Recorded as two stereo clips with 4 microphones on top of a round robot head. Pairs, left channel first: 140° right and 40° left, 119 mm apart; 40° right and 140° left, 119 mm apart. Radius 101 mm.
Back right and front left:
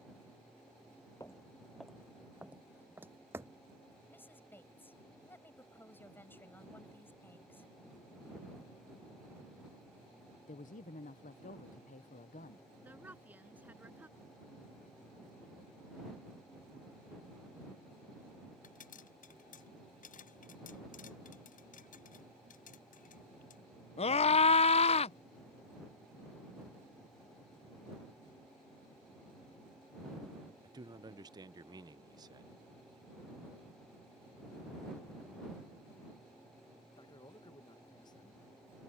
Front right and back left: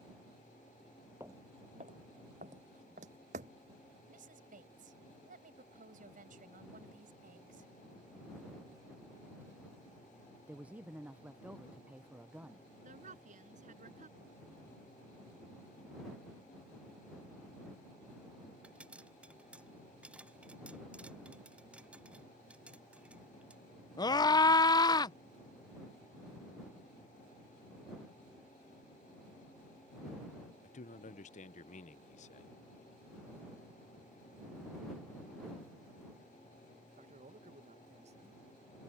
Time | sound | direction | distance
1.2 | footsteps | straight behind | ?
4.1 | a woman speaking | 145° left | ?
10.5 | a man speaking | 145° right | ?
12.8 | a woman speaking | 120° left | ?
18.6 | a pop | 140° right | ?
24.0 | a scream | 100° right | ?
30.6 | a man speaking | 20° right | ?
37.0 | a man speaking | 165° left | ?